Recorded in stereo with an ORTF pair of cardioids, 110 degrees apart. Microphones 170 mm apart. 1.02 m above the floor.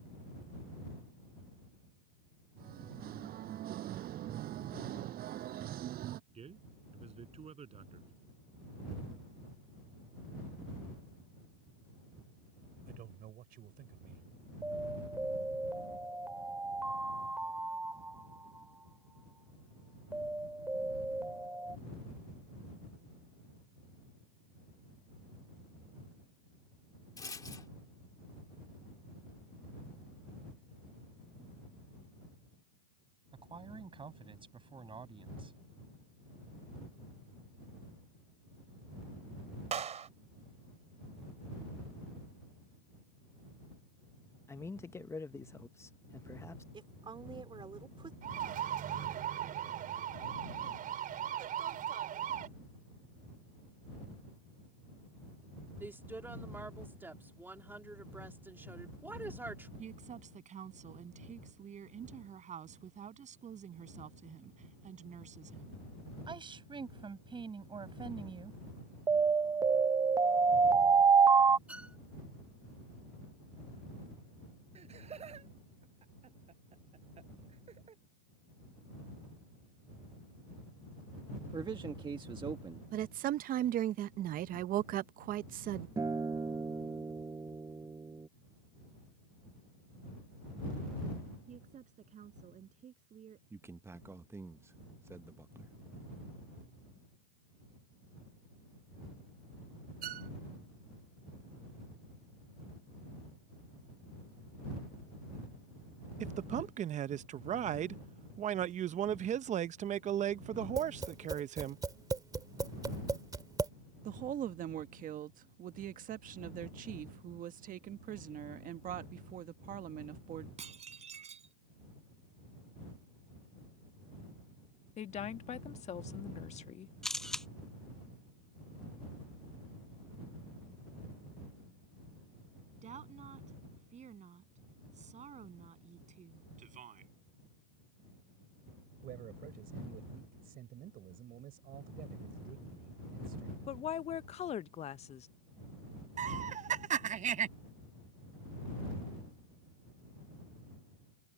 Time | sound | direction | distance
2.6 | singing | 70° right | ?
6.3 | a man speaking | 40° right | ?
12.9 | a man speaking | 70° right | ?
14.6 | an alarm | 10° right | ?
27.2 | a rattle | 20° left | ?
33.3 | a man speaking | 30° right | ?
39.7 | a clap | 45° right | ?
44.5 | a man speaking | 15° left | ?
46.7 | a woman speaking | 30° right | ?
48.2 | a siren | 60° right | ?
55.8 | a woman speaking | 15° right | ?
59.8 | a woman speaking | 50° right | ?
66.3 | a woman speaking | 30° right | ?
69.1 | an alarm | 25° right | ?
71.7 | a violin | 10° right | ?
74.8 | laughter | 40° right | ?
81.4 | a man speaking | 30° right | ?
82.9 | a woman speaking | 60° right | ?
86.0 | a guitar | 20° right | ?
91.5 | a woman speaking | 50° right | ?
93.5 | a man speaking | 15° right | ?
100.0 | a violin | 65° right | ?
106.2 | a man speaking | 50° right | ?
110.8 | tapping | 25° right | ?
114.0 | a woman speaking | 60° right | ?
120.6 | dishes clattering | 45° right | ?
125.0 | a woman speaking | 45° left | ?
127.0 | a camera shutter | 5° left | ?
132.8 | a woman speaking | 45° right | ?
136.6 | a man speaking | 55° right | ?
139.0 | a man speaking | 70° right | ?
143.7 | a woman speaking | 45° left | ?
146.2 | laughter | 50° right | ?